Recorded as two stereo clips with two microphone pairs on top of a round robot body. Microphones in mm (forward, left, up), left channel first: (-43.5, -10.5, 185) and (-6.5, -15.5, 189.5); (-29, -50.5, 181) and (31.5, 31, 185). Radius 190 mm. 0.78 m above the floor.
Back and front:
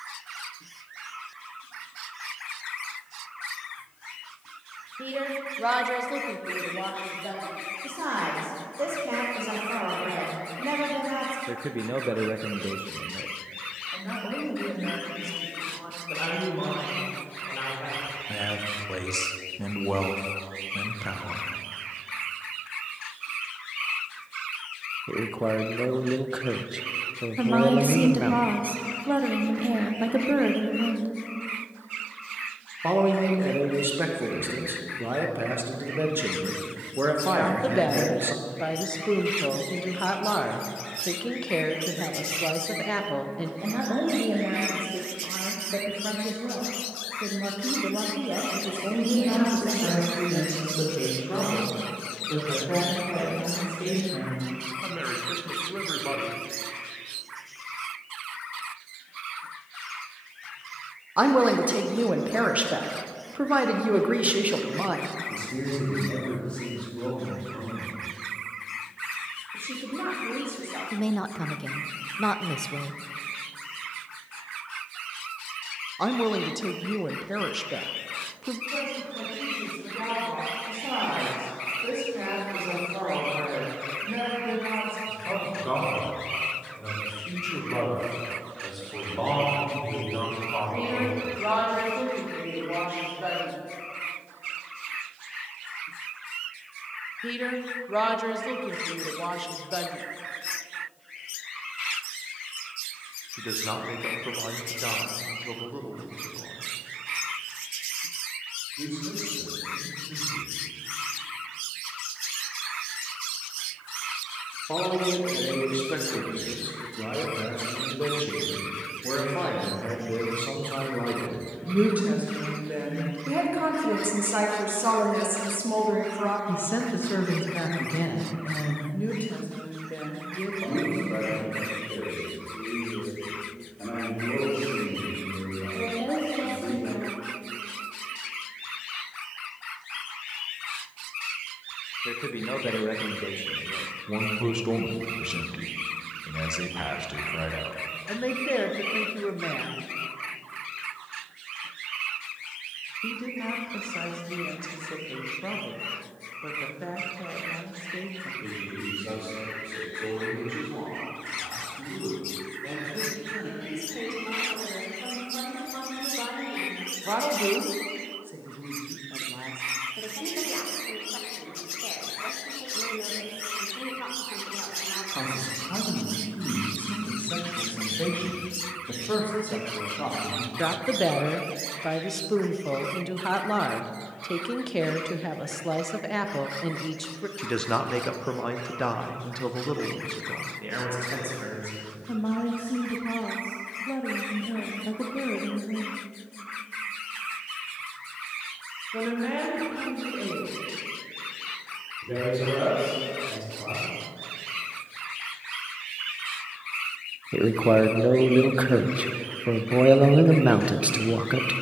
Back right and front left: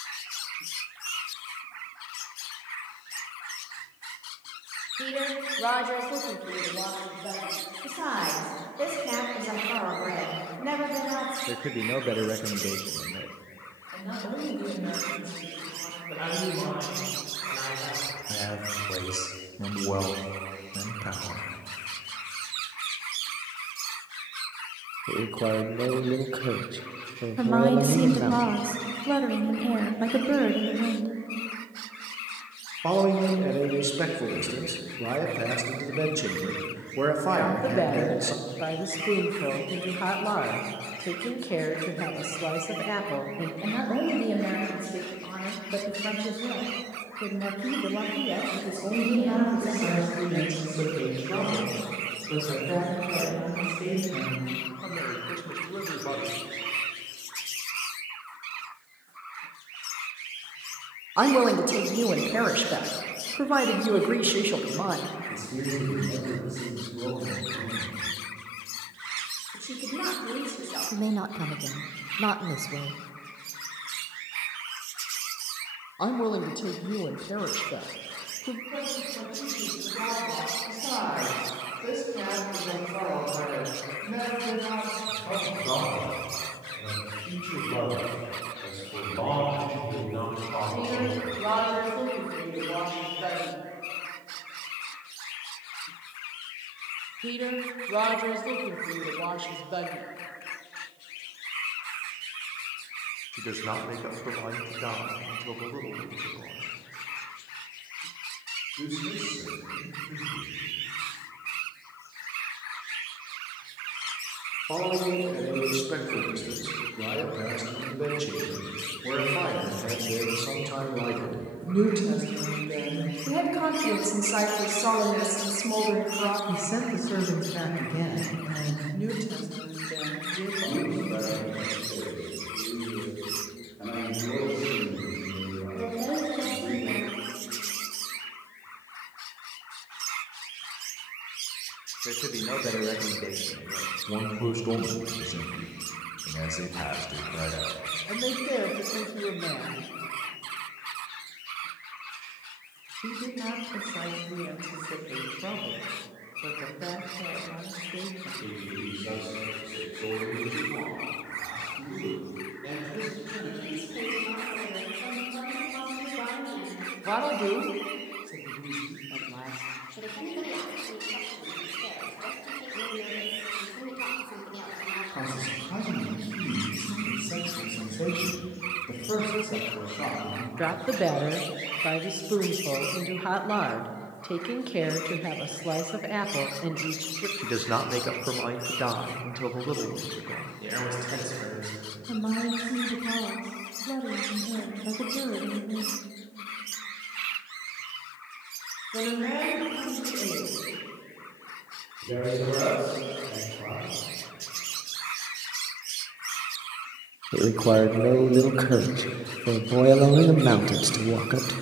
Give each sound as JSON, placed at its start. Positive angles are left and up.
{"t": 5.0, "sound": "a woman speaking", "azimuth_deg": -35, "distance_m": 1.3}
{"t": 7.8, "sound": "a woman speaking", "azimuth_deg": -20, "distance_m": 1.6}
{"t": 11.5, "sound": "a man speaking", "azimuth_deg": -25, "distance_m": 0.5}
{"t": 13.9, "sound": "a woman speaking", "azimuth_deg": -100, "distance_m": 2.5}
{"t": 16.1, "sound": "a woman speaking", "azimuth_deg": 170, "distance_m": 4.0}
{"t": 18.3, "sound": "a man speaking", "azimuth_deg": -120, "distance_m": 0.9}
{"t": 25.1, "sound": "a man speaking", "azimuth_deg": 70, "distance_m": 0.6}
{"t": 27.4, "sound": "a woman speaking", "azimuth_deg": -15, "distance_m": 0.8}
{"t": 32.8, "sound": "a man speaking", "azimuth_deg": -5, "distance_m": 1.0}
{"t": 37.4, "sound": "a woman speaking", "azimuth_deg": -165, "distance_m": 1.0}
{"t": 43.6, "sound": "a woman speaking", "azimuth_deg": -20, "distance_m": 1.0}
{"t": 48.9, "sound": "a woman speaking", "azimuth_deg": 135, "distance_m": 2.5}
{"t": 54.8, "sound": "a man speaking", "azimuth_deg": -80, "distance_m": 1.1}
{"t": 61.2, "sound": "a woman speaking", "azimuth_deg": -5, "distance_m": 0.9}
{"t": 65.3, "sound": "a man speaking", "azimuth_deg": 115, "distance_m": 2.0}
{"t": 69.5, "sound": "a woman speaking", "azimuth_deg": -15, "distance_m": 1.3}
{"t": 70.9, "sound": "a woman speaking", "azimuth_deg": 105, "distance_m": 0.5}
{"t": 76.0, "sound": "a woman speaking", "azimuth_deg": -100, "distance_m": 0.5}
{"t": 78.7, "sound": "a woman speaking", "azimuth_deg": 20, "distance_m": 3.0}
{"t": 80.7, "sound": "a woman speaking", "azimuth_deg": -5, "distance_m": 2.5}
{"t": 85.1, "sound": "a man speaking", "azimuth_deg": -100, "distance_m": 3.0}
{"t": 90.7, "sound": "a woman speaking", "azimuth_deg": 5, "distance_m": 3.0}
{"t": 97.2, "sound": "a woman speaking", "azimuth_deg": 80, "distance_m": 0.8}
{"t": 103.3, "sound": "a man speaking", "azimuth_deg": 0, "distance_m": 1.1}
{"t": 108.8, "sound": "a man speaking", "azimuth_deg": -15, "distance_m": 2.0}
{"t": 114.7, "sound": "a man speaking", "azimuth_deg": 140, "distance_m": 1.7}
{"t": 121.6, "sound": "a woman speaking", "azimuth_deg": 40, "distance_m": 1.6}
{"t": 123.3, "sound": "a woman speaking", "azimuth_deg": 0, "distance_m": 1.5}
{"t": 126.5, "sound": "a woman speaking", "azimuth_deg": 170, "distance_m": 1.1}
{"t": 128.9, "sound": "a woman speaking", "azimuth_deg": 140, "distance_m": 1.3}
{"t": 130.5, "sound": "a man speaking", "azimuth_deg": 170, "distance_m": 3.0}
{"t": 135.7, "sound": "a woman speaking", "azimuth_deg": 135, "distance_m": 1.5}
{"t": 142.1, "sound": "a man speaking", "azimuth_deg": 160, "distance_m": 0.7}
{"t": 144.1, "sound": "a man speaking", "azimuth_deg": -80, "distance_m": 1.0}
{"t": 148.1, "sound": "a man speaking", "azimuth_deg": -165, "distance_m": 0.9}
{"t": 153.0, "sound": "a woman speaking", "azimuth_deg": 125, "distance_m": 1.3}
{"t": 158.4, "sound": "a man speaking", "azimuth_deg": 20, "distance_m": 3.0}
{"t": 163.6, "sound": "a woman speaking", "azimuth_deg": -100, "distance_m": 3.5}
{"t": 167.1, "sound": "a woman speaking", "azimuth_deg": -30, "distance_m": 0.9}
{"t": 170.0, "sound": "a woman speaking", "azimuth_deg": -150, "distance_m": 1.6}
{"t": 175.1, "sound": "a man speaking", "azimuth_deg": -155, "distance_m": 1.5}
{"t": 180.6, "sound": "a woman speaking", "azimuth_deg": 120, "distance_m": 0.7}
{"t": 187.4, "sound": "a man speaking", "azimuth_deg": 125, "distance_m": 0.7}
{"t": 190.6, "sound": "a man speaking", "azimuth_deg": 15, "distance_m": 1.8}
{"t": 192.1, "sound": "a woman speaking", "azimuth_deg": 170, "distance_m": 0.8}
{"t": 198.9, "sound": "a woman speaking", "azimuth_deg": -75, "distance_m": 1.3}
{"t": 202.0, "sound": "a man speaking", "azimuth_deg": 40, "distance_m": 2.5}
{"t": 207.3, "sound": "a man speaking", "azimuth_deg": 35, "distance_m": 0.6}